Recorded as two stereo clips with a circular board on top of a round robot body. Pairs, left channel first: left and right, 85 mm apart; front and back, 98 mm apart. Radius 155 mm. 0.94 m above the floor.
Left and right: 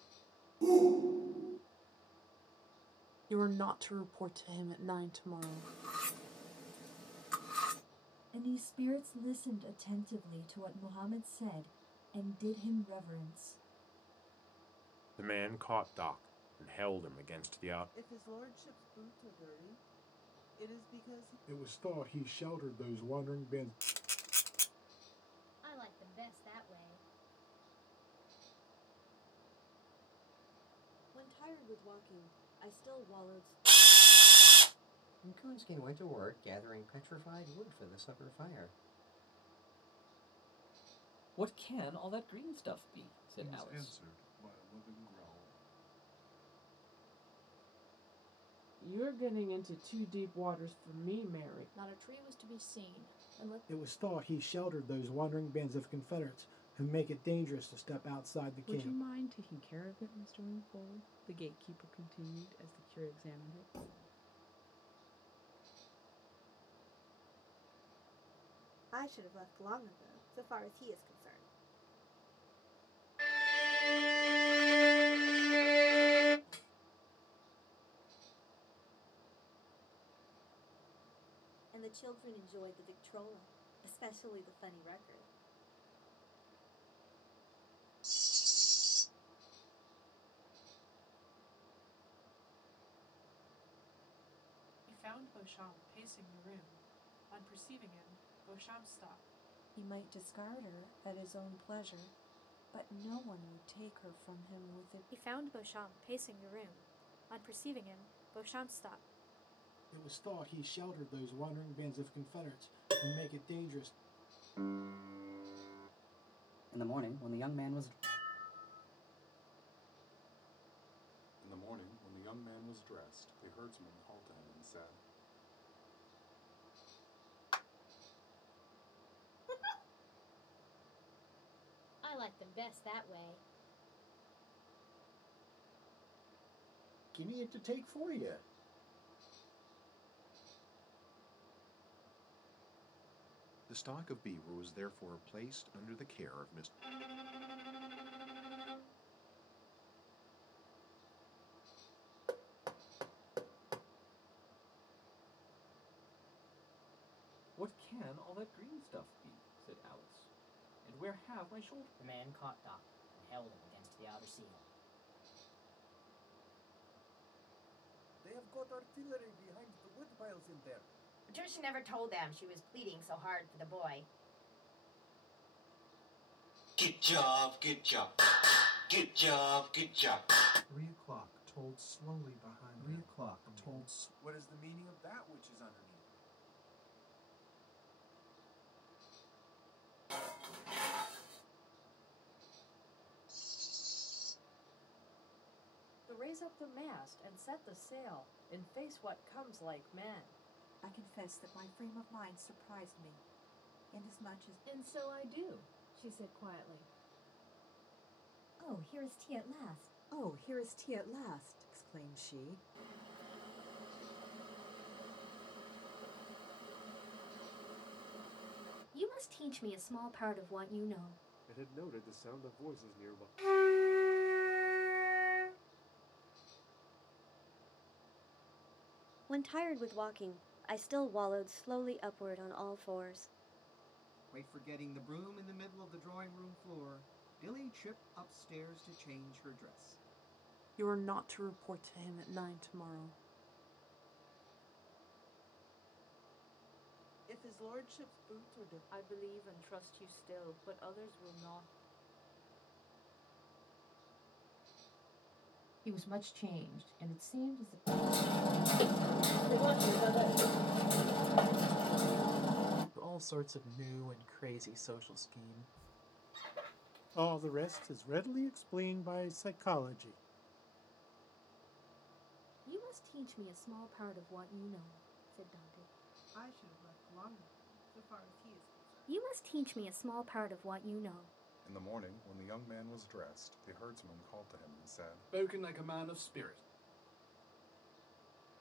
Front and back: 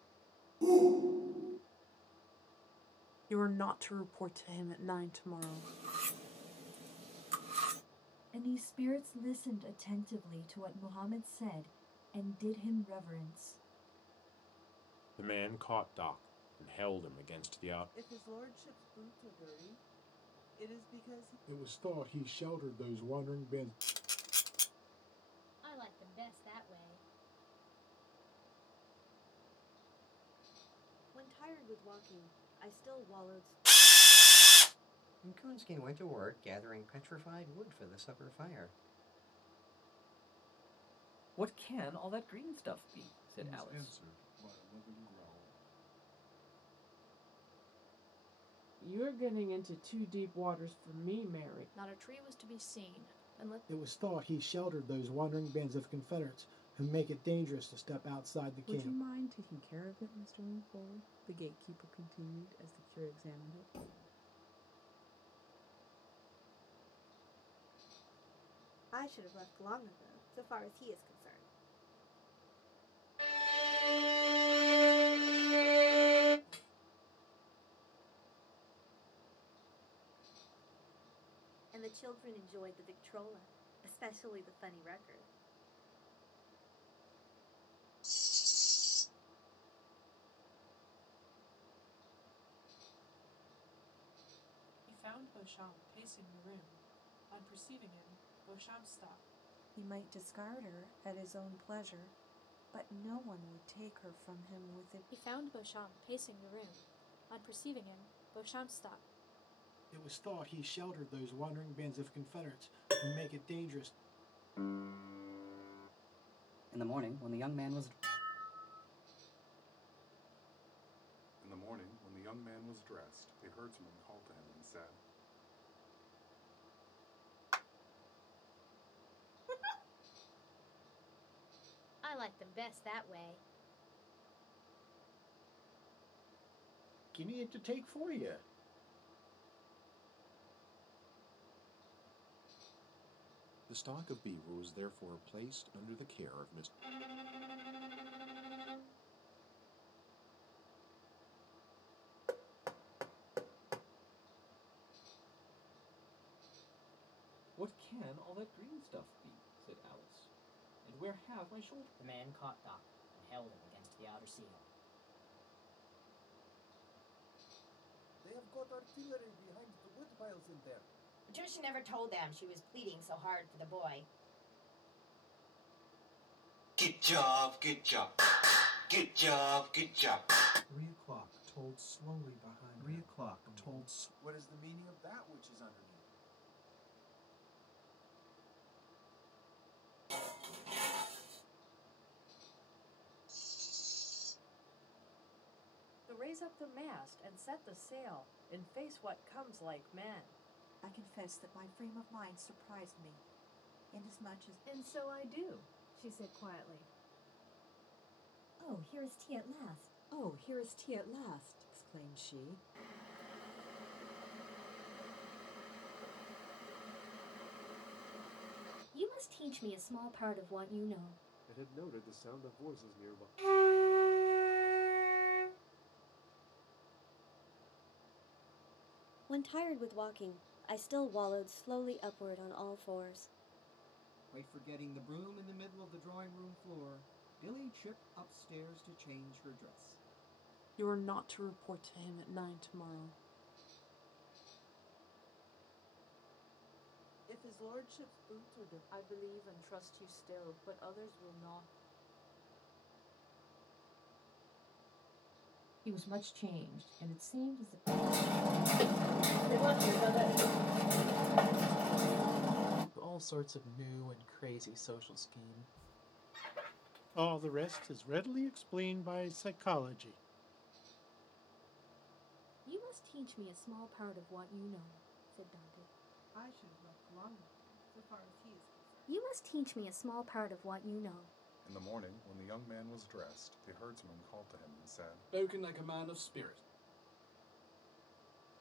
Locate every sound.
0.6 s a shout: 130° right, 0.6 m
3.3 s a woman speaking: 65° right, 0.6 m
5.4 s cutlery clinking: 170° left, 0.7 m
8.3 s a woman speaking: 100° right, 1.3 m
15.2 s a man speaking: 25° right, 0.5 m
17.9 s a woman speaking: 60° left, 0.9 m
21.5 s a man speaking: 160° left, 1.0 m
23.8 s a camera shutter: 35° left, 0.9 m
25.6 s a woman speaking: 140° right, 1.1 m
31.1 s a woman speaking: 80° left, 0.7 m
33.6 s a drill: 90° right, 0.6 m
35.2 s a man speaking: 95° left, 1.2 m
41.4 s a man speaking: 75° left, 0.7 m
43.4 s a man speaking: 175° right, 1.4 m
48.8 s a woman speaking: 130° right, 0.5 m
51.8 s a woman speaking: 90° right, 0.8 m
53.7 s a man speaking: 140° left, 0.6 m
58.7 s a woman speaking: 155° left, 0.6 m
63.7 s a thud: 40° left, 0.5 m
68.9 s a woman speaking: 50° right, 0.7 m
73.2 s a violin: 175° left, 1.2 m
76.5 s dripping: 45° left, 0.6 m
81.7 s a woman speaking: 105° left, 0.8 m
88.0 s a rattle: 60° right, 0.6 m
94.9 s a woman speaking: 160° right, 1.4 m
99.8 s a woman speaking: 120° left, 0.6 m
105.1 s a woman speaking: 30° right, 0.7 m
109.9 s a man speaking: 90° left, 1.2 m
112.9 s a piano: 110° right, 1.1 m
114.6 s a piano: 50° right, 0.5 m
116.7 s a man speaking: 120° left, 0.8 m
118.0 s dishes clattering: 100° right, 1.2 m
121.4 s a man speaking: 110° left, 0.8 m
127.5 s a clap: 120° left, 0.9 m
129.5 s a giggle: 125° left, 0.7 m
132.0 s a woman speaking: 90° left, 0.8 m
137.1 s a man speaking: 105° right, 0.8 m
143.7 s a man speaking: 165° left, 0.5 m
146.8 s a violin: straight behind, 1.3 m
152.3 s knocking: 125° right, 0.7 m
157.6 s a man speaking: 165° left, 1.0 m
162.0 s a man speaking: 135° right, 1.1 m
168.2 s a man speaking: 30° right, 0.8 m
171.3 s a woman speaking: 165° right, 1.3 m
176.8 s singing: 115° left, 0.9 m
180.7 s a man speaking: 165° right, 1.4 m
182.8 s a man speaking: 100° right, 1.4 m
184.2 s a man speaking: 145° left, 1.2 m
190.1 s dishes clattering: 170° right, 0.5 m
193.3 s a rattle: 170° right, 0.5 m
196.1 s a woman speaking: 125° left, 1.2 m
200.8 s a woman speaking: 135° left, 0.9 m
204.7 s a woman speaking: 70° right, 0.7 m
208.6 s a woman speaking: 170° right, 1.4 m
210.1 s a woman speaking: 30° left, 0.6 m
212.8 s boiling: 100° right, 1.3 m
218.9 s a woman speaking: 175° left, 1.3 m
221.5 s a man speaking: 35° left, 0.7 m
223.4 s a flute: 175° left, 0.8 m
229.3 s a woman speaking: 10° right, 0.5 m
234.3 s a man speaking: 175° right, 1.7 m
240.8 s a woman speaking: 30° right, 0.5 m
247.3 s a woman speaking: 10° right, 1.0 m
248.9 s a woman speaking: 30° left, 0.9 m
255.8 s a woman speaking: 170° right, 1.4 m
257.9 s hammering: 105° left, 1.1 m
262.9 s a woman speaking: 40° right, 0.7 m
265.8 s a squeak: 80° right, 0.7 m
267.1 s a man speaking: 80° left, 0.6 m
272.7 s a woman speaking: 135° right, 0.5 m
276.3 s a woman speaking: straight behind, 1.5 m
279.1 s a woman speaking: 35° right, 0.6 m
281.6 s a man speaking: 50° left, 0.7 m
285.3 s a man speaking: 160° right, 1.1 m